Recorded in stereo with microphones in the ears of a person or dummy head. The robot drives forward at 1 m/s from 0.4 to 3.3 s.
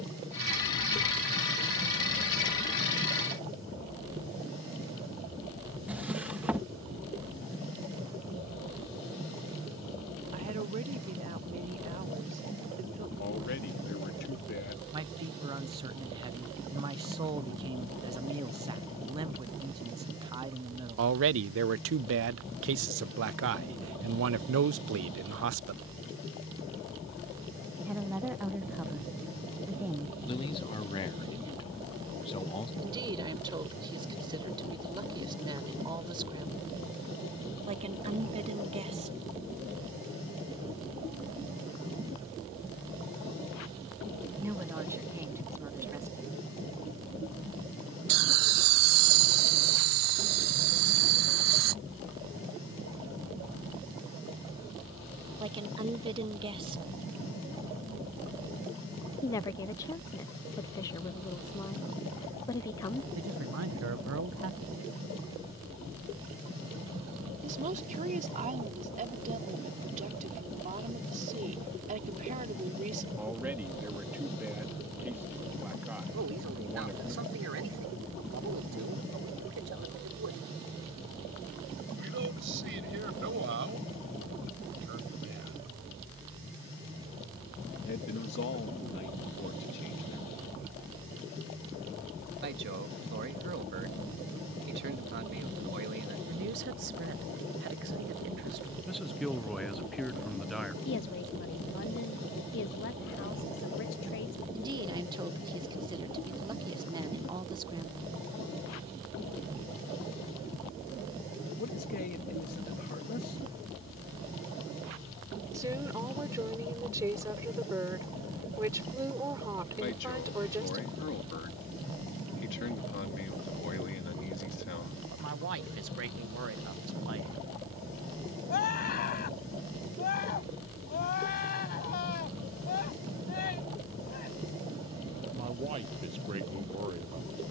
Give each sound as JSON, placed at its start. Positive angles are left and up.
{"t": 5.9, "sound": "a drawer", "side_deg": -10}
{"t": 10.3, "sound": "a woman speaking", "side_deg": -35}
{"t": 13.2, "sound": "a man speaking", "side_deg": 55}
{"t": 14.9, "sound": "a man speaking", "side_deg": -20}
{"t": 21.0, "sound": "a man speaking", "side_deg": -80}
{"t": 27.8, "sound": "a woman speaking", "side_deg": -5}
{"t": 30.2, "sound": "a man speaking", "side_deg": 25}
{"t": 32.8, "sound": "a woman speaking", "side_deg": -30}
{"t": 37.7, "sound": "a woman speaking", "side_deg": -30}
{"t": 44.4, "sound": "a woman speaking", "side_deg": -10}
{"t": 48.1, "sound": "laughter", "side_deg": -75}
{"t": 55.4, "sound": "a woman speaking", "side_deg": -30}
{"t": 59.2, "sound": "a woman speaking", "side_deg": 20}
{"t": 63.1, "sound": "a man speaking", "side_deg": -80}
{"t": 67.4, "sound": "a woman speaking", "side_deg": -50}
{"t": 73.2, "sound": "a man speaking", "side_deg": -10}
{"t": 76.1, "sound": "a man speaking", "side_deg": -65}
{"t": 81.9, "sound": "a man speaking", "side_deg": -70}
{"t": 87.8, "sound": "a man speaking", "side_deg": 60}
{"t": 92.4, "sound": "a man speaking", "side_deg": -65}
{"t": 96.3, "sound": "a woman speaking", "side_deg": -55}
{"t": 98.9, "sound": "a man speaking", "side_deg": 0}
{"t": 100.8, "sound": "a woman speaking", "side_deg": 60}
{"t": 104.5, "sound": "a woman speaking", "side_deg": -30}
{"t": 111.6, "sound": "a man speaking", "side_deg": 45}
{"t": 115.5, "sound": "a woman speaking", "side_deg": -20}
{"t": 119.8, "sound": "a man speaking", "side_deg": 65}
{"t": 125.1, "sound": "a man speaking", "side_deg": -75}
{"t": 128.5, "sound": "a scream", "side_deg": 45}
{"t": 135.2, "sound": "a man speaking", "side_deg": -30}